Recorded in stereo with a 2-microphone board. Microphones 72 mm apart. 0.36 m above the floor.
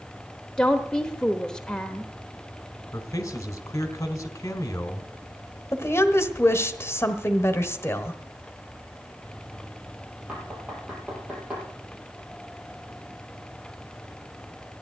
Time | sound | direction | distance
0.6 | a woman speaking | 10° left (ahead or behind) | 1.0 m
2.9 | a man speaking | 40° left (ahead or behind) | 1.6 m
5.7 | a woman speaking | 35° left (ahead or behind) | 1.1 m
10.3 | knocking | 20° right (ahead or behind) | 6.5 m